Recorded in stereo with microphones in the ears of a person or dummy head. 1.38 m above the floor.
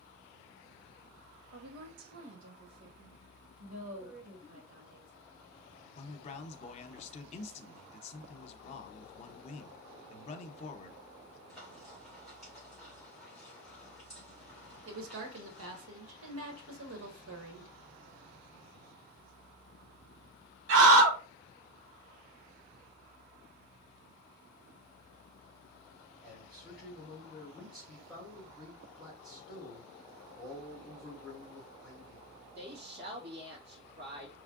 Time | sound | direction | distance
1.5 | a woman speaking | 80° right | 0.7 m
3.6 | a woman speaking | 45° right (ahead or behind) | 2.5 m
6.0 | a man speaking | 45° left (ahead or behind) | 0.8 m
11.5 | frying | 10° right (ahead or behind) | 2.5 m
14.8 | a woman speaking | 75° right (ahead or behind) | 1.4 m
20.7 | a scream | 75° right (ahead or behind) | 1.0 m
26.2 | a man speaking | 10° right (ahead or behind) | 2.5 m
32.5 | a woman speaking | 60° right (ahead or behind) | 1.7 m